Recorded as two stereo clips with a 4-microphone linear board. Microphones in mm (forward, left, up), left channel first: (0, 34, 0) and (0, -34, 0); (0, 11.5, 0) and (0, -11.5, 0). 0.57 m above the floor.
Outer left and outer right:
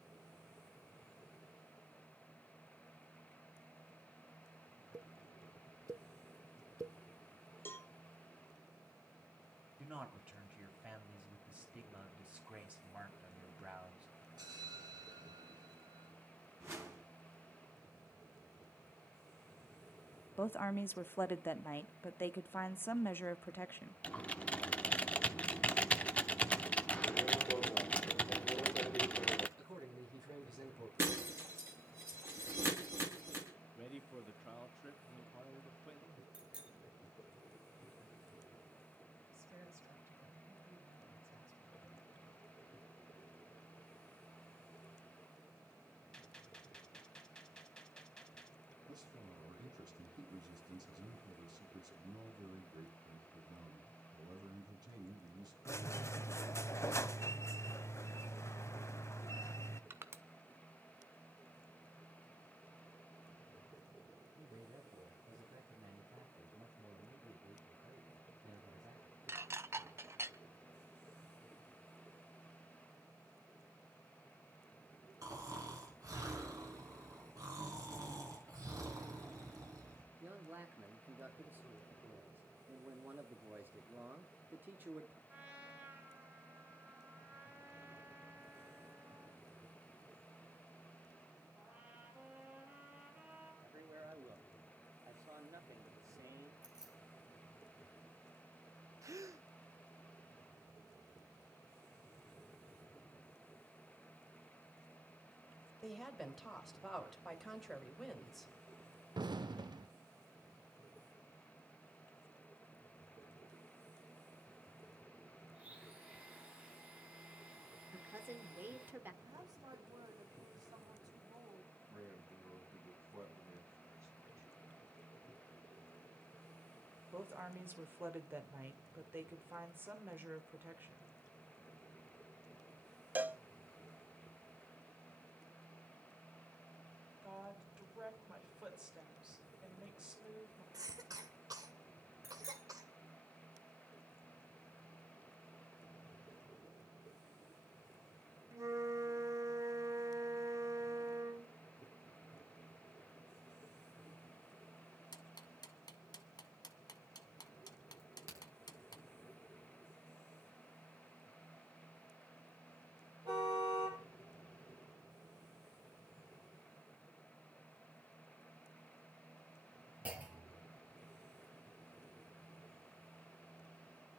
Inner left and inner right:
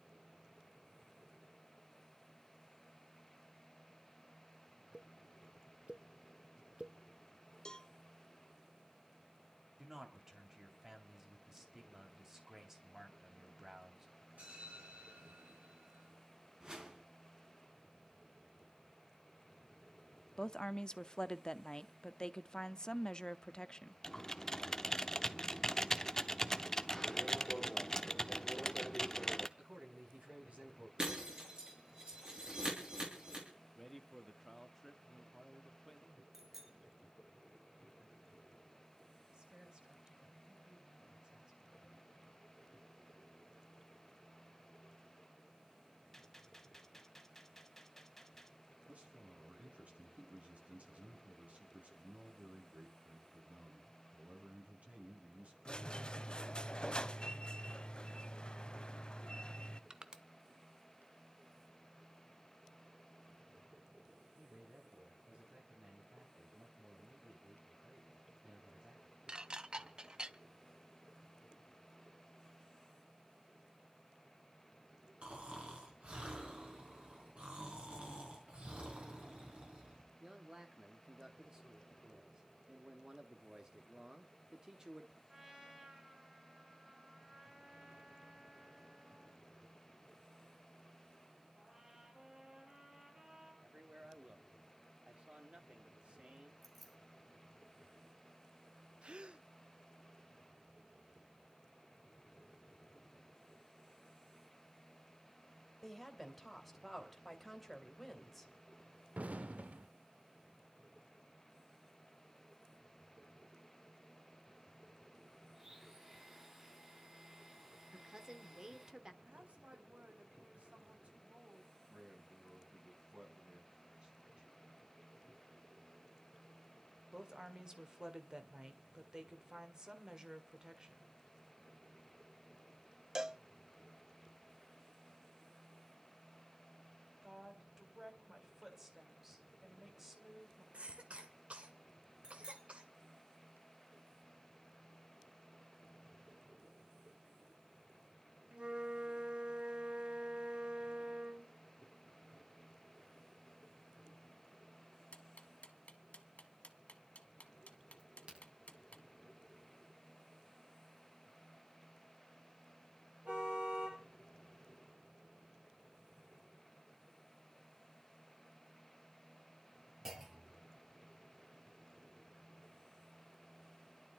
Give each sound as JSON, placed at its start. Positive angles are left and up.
{"t": 4.9, "sound": "a pop", "side_deg": -50, "distance_m": 0.7}
{"t": 7.7, "sound": "a cowbell", "side_deg": 30, "distance_m": 0.5}
{"t": 9.8, "sound": "a man speaking", "side_deg": -20, "distance_m": 3.5}
{"t": 14.3, "sound": "a bell", "side_deg": -85, "distance_m": 5.5}
{"t": 16.6, "sound": "a whoosh", "side_deg": -40, "distance_m": 4.5}
{"t": 20.4, "sound": "a woman speaking", "side_deg": 30, "distance_m": 0.7}
{"t": 24.0, "sound": "typing on a keyboard", "side_deg": 20, "distance_m": 0.8}
{"t": 29.6, "sound": "a man speaking", "side_deg": -80, "distance_m": 4.5}
{"t": 31.0, "sound": "breaking glass", "side_deg": -40, "distance_m": 6.0}
{"t": 33.8, "sound": "a man speaking", "side_deg": 5, "distance_m": 0.8}
{"t": 36.3, "sound": "a bicycle bell", "side_deg": -20, "distance_m": 3.5}
{"t": 39.3, "sound": "a woman speaking", "side_deg": -45, "distance_m": 9.5}
{"t": 46.1, "sound": "a gunshot", "side_deg": 10, "distance_m": 1.9}
{"t": 48.9, "sound": "a man speaking", "side_deg": -75, "distance_m": 5.5}
{"t": 55.6, "sound": "a squeak", "side_deg": 40, "distance_m": 0.7}
{"t": 59.9, "sound": "crushing", "side_deg": -35, "distance_m": 0.8}
{"t": 64.4, "sound": "a man speaking", "side_deg": -75, "distance_m": 4.5}
{"t": 69.3, "sound": "dishes clattering", "side_deg": -35, "distance_m": 0.7}
{"t": 75.2, "sound": "snoring", "side_deg": -55, "distance_m": 4.0}
{"t": 80.2, "sound": "a man speaking", "side_deg": -30, "distance_m": 1.3}
{"t": 85.3, "sound": "a trumpet", "side_deg": -30, "distance_m": 4.5}
{"t": 91.5, "sound": "a trumpet", "side_deg": -25, "distance_m": 7.0}
{"t": 93.6, "sound": "a man speaking", "side_deg": -50, "distance_m": 1.7}
{"t": 96.6, "sound": "keys jangling", "side_deg": -10, "distance_m": 3.0}
{"t": 99.0, "sound": "a gasp", "side_deg": -50, "distance_m": 0.6}
{"t": 105.8, "sound": "a woman speaking", "side_deg": 5, "distance_m": 3.0}
{"t": 109.2, "sound": "an explosion", "side_deg": -90, "distance_m": 0.5}
{"t": 115.5, "sound": "a blender", "side_deg": -20, "distance_m": 3.5}
{"t": 117.9, "sound": "a woman speaking", "side_deg": -30, "distance_m": 1.8}
{"t": 119.2, "sound": "a woman speaking", "side_deg": -65, "distance_m": 3.0}
{"t": 121.9, "sound": "a man speaking", "side_deg": -40, "distance_m": 4.5}
{"t": 127.1, "sound": "a woman speaking", "side_deg": -30, "distance_m": 1.9}
{"t": 133.2, "sound": "a cowbell", "side_deg": -25, "distance_m": 0.5}
{"t": 137.2, "sound": "a woman speaking", "side_deg": -15, "distance_m": 3.5}
{"t": 140.7, "sound": "a cough", "side_deg": -60, "distance_m": 1.8}
{"t": 142.2, "sound": "a bicycle bell", "side_deg": -35, "distance_m": 5.5}
{"t": 148.5, "sound": "a flute", "side_deg": -45, "distance_m": 1.0}
{"t": 155.1, "sound": "ticking", "side_deg": 75, "distance_m": 1.4}
{"t": 158.0, "sound": "a crack", "side_deg": -50, "distance_m": 5.5}
{"t": 163.2, "sound": "a car horn", "side_deg": -80, "distance_m": 9.0}
{"t": 170.1, "sound": "a clunk", "side_deg": -20, "distance_m": 2.5}